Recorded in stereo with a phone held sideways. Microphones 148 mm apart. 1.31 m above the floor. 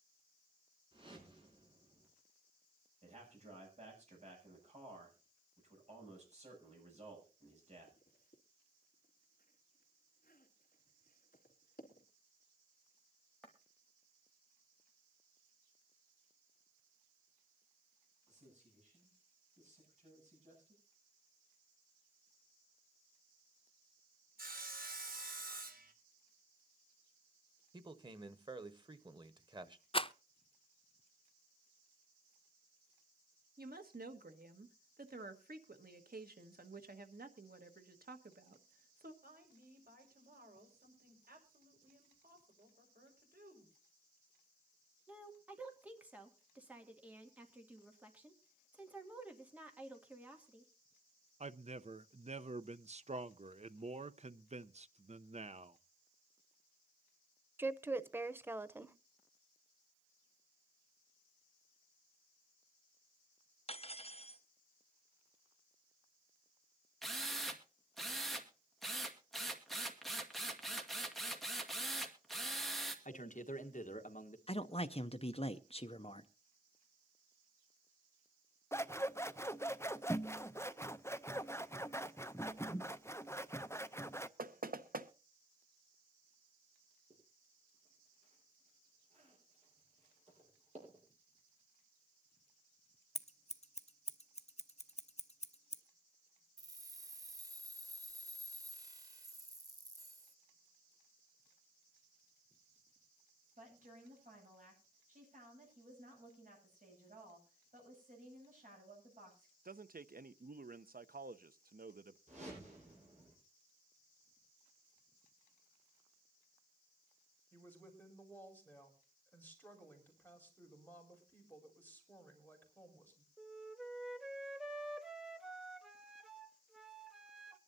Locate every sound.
0.9 s a whoosh: 35° right (ahead or behind), 5 m
3.0 s a man speaking: 50° right (ahead or behind), 8 m
7.9 s a zipper: 70° left (ahead or behind), 2.5 m
13.4 s footsteps: 5° left (ahead or behind), 2.5 m
18.3 s a man speaking: 50° right (ahead or behind), 9.5 m
24.4 s sawing: 75° right (ahead or behind), 1.8 m
27.7 s a man speaking: 30° right (ahead or behind), 1.0 m
29.9 s a rattle: 40° left (ahead or behind), 0.5 m
33.6 s a woman speaking: 90° right, 1.6 m
39.2 s a woman speaking: 85° right, 5 m
45.1 s a woman speaking: 10° right (ahead or behind), 2.5 m
51.4 s a man speaking: 50° right (ahead or behind), 0.7 m
57.6 s a woman speaking: 15° right (ahead or behind), 0.7 m
63.7 s cutlery clinking: 40° left (ahead or behind), 0.9 m
67.0 s a drill: centre (ahead or behind), 1.8 m
73.0 s a man speaking: 55° left (ahead or behind), 1.3 m
74.5 s a man speaking: 40° left (ahead or behind), 0.6 m
78.7 s scissors: 20° left (ahead or behind), 0.6 m
84.4 s knocking: 75° right (ahead or behind), 0.9 m
87.1 s a zipper: 50° right (ahead or behind), 8.5 m
93.2 s scissors: 45° left (ahead or behind), 0.8 m
96.6 s keys jangling: 25° right (ahead or behind), 0.8 m
103.6 s a woman speaking: 60° right (ahead or behind), 9 m
109.7 s a man speaking: 75° right (ahead or behind), 0.6 m
112.3 s a whoosh: 50° right (ahead or behind), 9 m
117.5 s a woman speaking: 10° left (ahead or behind), 4.5 m
123.4 s a flute: centre (ahead or behind), 1.2 m